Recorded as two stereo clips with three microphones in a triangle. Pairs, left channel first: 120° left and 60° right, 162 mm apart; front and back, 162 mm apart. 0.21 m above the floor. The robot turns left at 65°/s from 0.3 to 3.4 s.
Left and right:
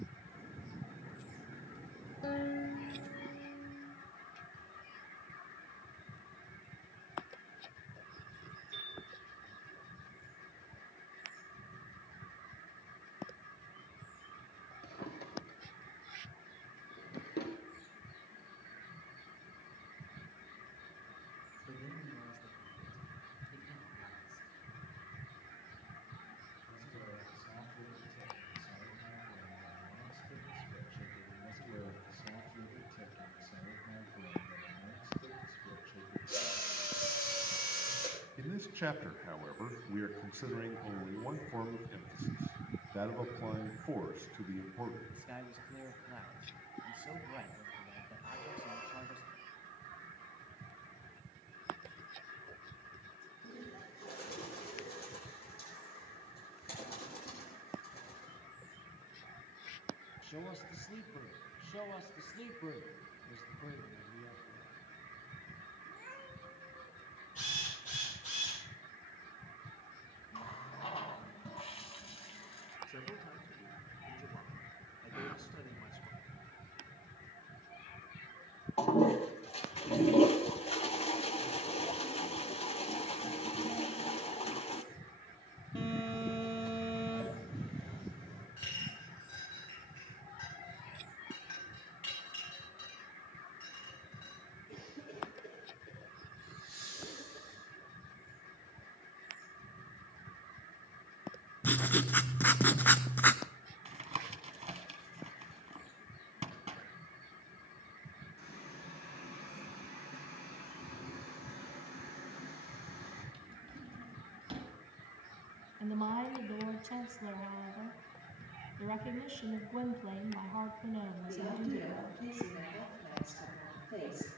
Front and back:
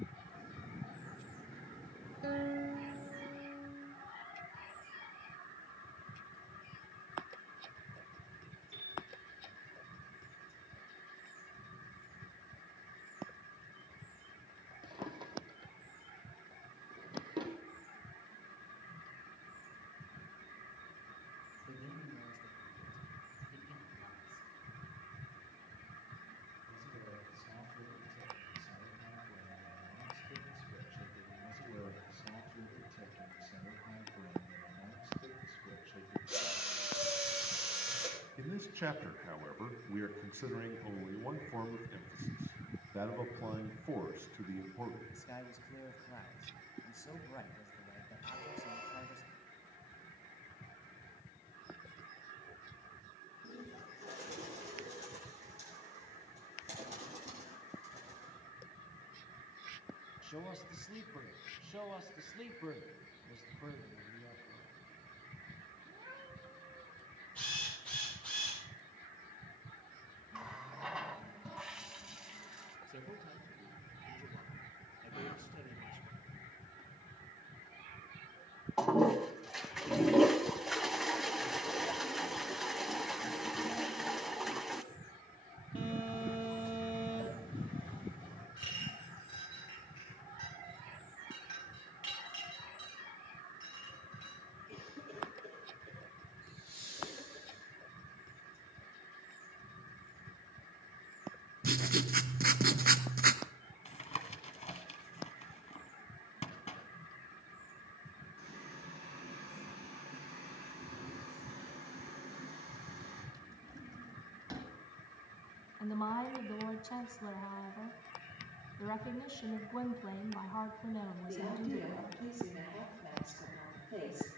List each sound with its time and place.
2.2 s a guitar: 175° right, 1.2 m; by 4.0 s 110° left, 1.2 m
8.7 s a piano: 130° left, 9.5 m
14.8 s a drawer: 120° left, 1.9 m
21.6 s a man speaking: straight behind, 3 m
26.7 s a man speaking: 135° left, 4.5 m
31.4 s a man speaking: 95° left, 4 m
36.3 s a drill: 95° left, 3.5 m
38.4 s a man speaking: 120° right, 1.0 m
45.1 s a man speaking: straight ahead, 1.0 m
48.2 s a squeak: 150° left, 4.5 m
53.4 s a bird: 135° left, 5.5 m
60.2 s a man speaking: 95° left, 1.2 m
65.8 s a cat meowing: 115° left, 2 m
67.3 s a drill: 85° left, 7 m
70.3 s a running tap: 95° left, 0.9 m
72.9 s a man speaking: straight behind, 1.8 m
75.1 s whispering: 40° left, 1.6 m
78.8 s a toilet flushing: 90° left, 0.7 m
85.8 s a phone buzzing: 55° left, 4.5 m
88.6 s a clink: 65° left, 10 m
94.7 s a cough: 130° left, 3.5 m
96.4 s laughter: 105° left, 9.5 m
101.6 s writing: 160° right, 0.5 m
103.8 s tapping: 30° right, 1.6 m
108.4 s a running tap: 125° left, 7 m
113.3 s a drawer: 115° right, 1.8 m
115.8 s a woman speaking: 55° right, 1.8 m
121.3 s a woman speaking: 135° left, 9.5 m